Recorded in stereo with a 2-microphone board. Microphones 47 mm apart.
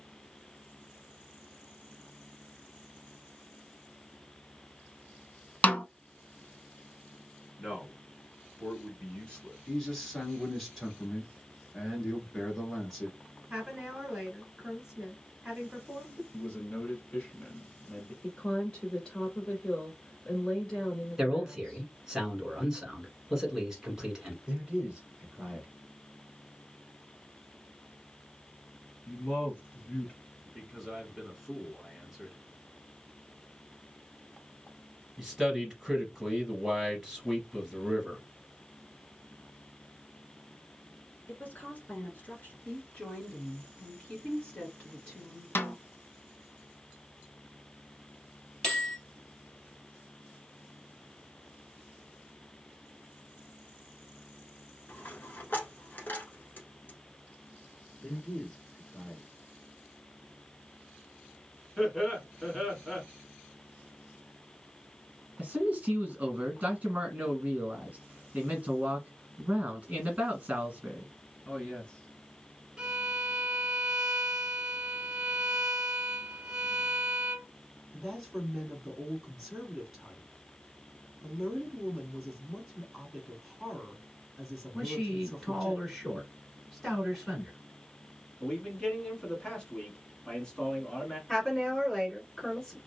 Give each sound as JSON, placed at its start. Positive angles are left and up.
{"t": 5.6, "sound": "a snare drum", "side_deg": 35, "distance_m": 0.5}
{"t": 7.6, "sound": "a man speaking", "side_deg": 25, "distance_m": 1.6}
{"t": 9.7, "sound": "a man speaking", "side_deg": 10, "distance_m": 1.6}
{"t": 13.5, "sound": "a woman speaking", "side_deg": -10, "distance_m": 1.1}
{"t": 16.3, "sound": "a man speaking", "side_deg": 20, "distance_m": 1.2}
{"t": 18.2, "sound": "a woman speaking", "side_deg": 15, "distance_m": 1.1}
{"t": 21.2, "sound": "a man speaking", "side_deg": -10, "distance_m": 1.4}
{"t": 24.5, "sound": "a man speaking", "side_deg": -20, "distance_m": 1.3}
{"t": 29.1, "sound": "a man speaking", "side_deg": 35, "distance_m": 2.0}
{"t": 30.4, "sound": "a man speaking", "side_deg": -5, "distance_m": 1.8}
{"t": 35.2, "sound": "a man speaking", "side_deg": 0, "distance_m": 2.0}
{"t": 41.3, "sound": "a woman speaking", "side_deg": 40, "distance_m": 2.0}
{"t": 42.6, "sound": "a woman speaking", "side_deg": 25, "distance_m": 1.5}
{"t": 45.5, "sound": "a snare drum", "side_deg": 50, "distance_m": 0.5}
{"t": 48.6, "sound": "a bell", "side_deg": 15, "distance_m": 1.1}
{"t": 54.9, "sound": "a dropped coin", "side_deg": 40, "distance_m": 0.9}
{"t": 58.0, "sound": "a man speaking", "side_deg": 15, "distance_m": 1.9}
{"t": 61.8, "sound": "laughter", "side_deg": 5, "distance_m": 1.1}
{"t": 65.4, "sound": "a man speaking", "side_deg": -30, "distance_m": 1.7}
{"t": 71.5, "sound": "a man speaking", "side_deg": 20, "distance_m": 1.8}
{"t": 72.8, "sound": "a violin", "side_deg": -15, "distance_m": 0.9}
{"t": 77.9, "sound": "a woman speaking", "side_deg": 0, "distance_m": 1.7}
{"t": 84.7, "sound": "a man speaking", "side_deg": 5, "distance_m": 1.1}
{"t": 88.4, "sound": "a man speaking", "side_deg": 20, "distance_m": 1.3}
{"t": 91.3, "sound": "a woman speaking", "side_deg": 10, "distance_m": 1.8}